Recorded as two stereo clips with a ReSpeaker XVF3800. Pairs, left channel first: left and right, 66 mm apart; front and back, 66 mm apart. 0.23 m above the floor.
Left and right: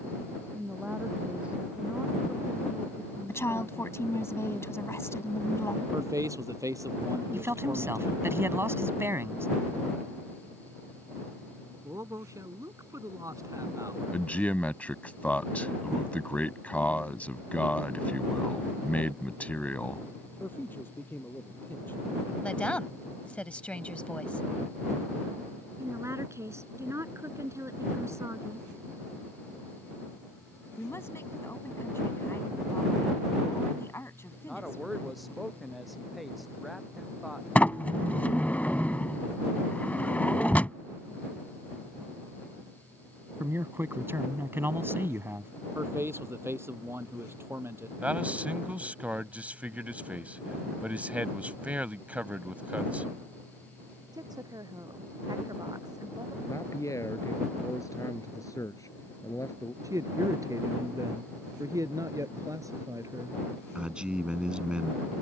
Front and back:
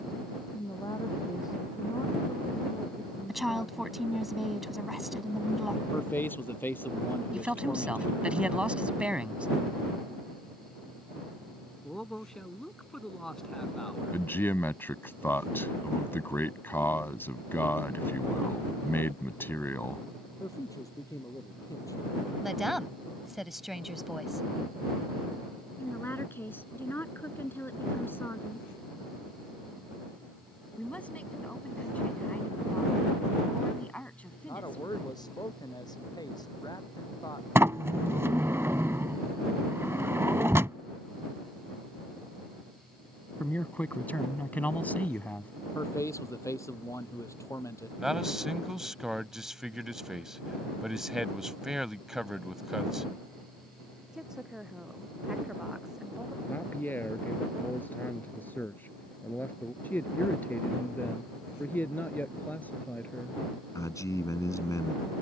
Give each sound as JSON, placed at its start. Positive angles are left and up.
{"t": 0.5, "sound": "a woman speaking", "azimuth_deg": -15}
{"t": 3.3, "sound": "a woman speaking", "azimuth_deg": 95}
{"t": 5.9, "sound": "a man speaking", "azimuth_deg": -60}
{"t": 7.3, "sound": "a man speaking", "azimuth_deg": -115}
{"t": 11.8, "sound": "a man speaking", "azimuth_deg": -80}
{"t": 14.1, "sound": "a man speaking", "azimuth_deg": 35}
{"t": 20.4, "sound": "a man speaking", "azimuth_deg": 30}
{"t": 22.4, "sound": "a woman speaking", "azimuth_deg": 100}
{"t": 25.8, "sound": "a woman speaking", "azimuth_deg": -55}
{"t": 30.8, "sound": "a woman speaking", "azimuth_deg": 60}
{"t": 34.5, "sound": "a man speaking", "azimuth_deg": 0}
{"t": 37.5, "sound": "a sliding door", "azimuth_deg": 150}
{"t": 43.4, "sound": "a man speaking", "azimuth_deg": -55}
{"t": 45.8, "sound": "a man speaking", "azimuth_deg": -40}
{"t": 48.0, "sound": "a man speaking", "azimuth_deg": -105}
{"t": 54.1, "sound": "a woman speaking", "azimuth_deg": -100}
{"t": 56.5, "sound": "a man speaking", "azimuth_deg": 60}
{"t": 59.8, "sound": "a man speaking", "azimuth_deg": -65}
{"t": 63.8, "sound": "a man speaking", "azimuth_deg": -15}